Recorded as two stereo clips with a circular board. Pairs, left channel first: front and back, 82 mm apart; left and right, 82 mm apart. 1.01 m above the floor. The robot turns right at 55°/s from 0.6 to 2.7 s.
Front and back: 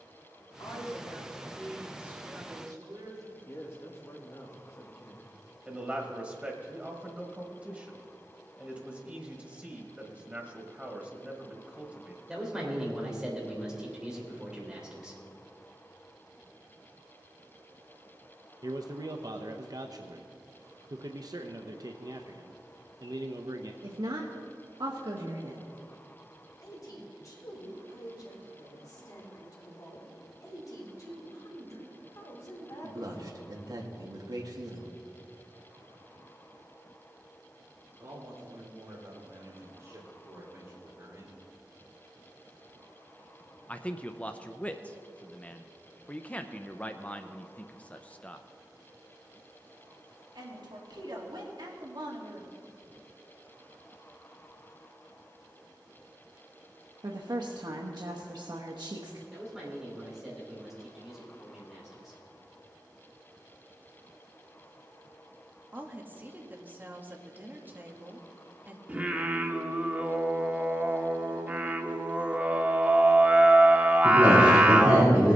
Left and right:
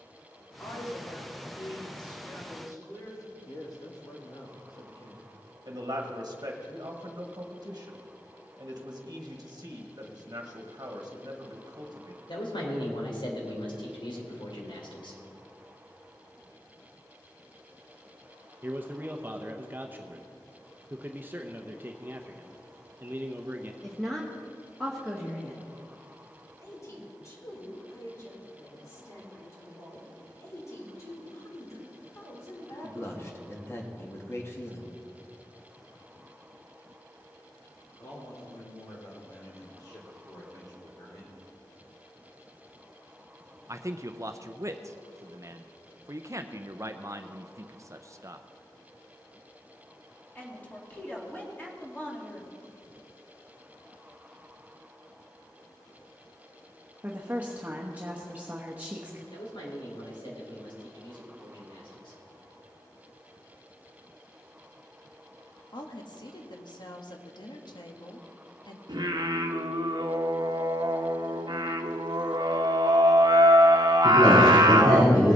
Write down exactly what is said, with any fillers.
Yes, that's right now. In the latter respect, he offered no competition, and it was easy to see that his natural powers had never been cultivated. That was my meaning when I said that we must teach music before gymnastics. Here was the real father of his godchildren, who could be certain of their taking after him, and leaning over again. If not, off goes your head. eighty-two hundred standing tall. eighty-two hundred thousand He blushed and thanked me with great feeling. I'll want to learn more about managing the ship before I venture with her in. I think you have lost your wits, said the man, for you can't be in your right mind when you think of such stuff. And the torpedo went at the monitor. For the first time, Jasper saw her cheeks. That was my meaning when I said that we must teach music before gymnastics. All had seated themselves at the dinner table, and he blushed and thanked me with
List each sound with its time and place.
0.6 s a woman speaking: 25° left, 2.5 m; by 3.3 s 140° left, 2.5 m
3.4 s a man speaking: 55° left, 2.5 m
5.7 s a man speaking: 110° right, 1.4 m
12.3 s a man speaking: 100° left, 3 m
18.6 s a man speaking: 155° right, 0.7 m
23.8 s a woman speaking: 175° left, 1.4 m
26.6 s a woman speaking: 40° left, 3.5 m
32.8 s a man speaking: 150° left, 1.7 m
38.0 s a man speaking: 125° left, 2.5 m
43.7 s a man speaking: 65° right, 0.5 m
50.4 s a woman speaking: 160° left, 2.5 m
57.0 s a woman speaking: 160° right, 1.0 m
59.3 s a man speaking: 95° left, 4.5 m
65.7 s a woman speaking: 115° left, 1.4 m
68.9 s singing: 110° right, 1.0 m
74.0 s a man speaking: 110° left, 4 m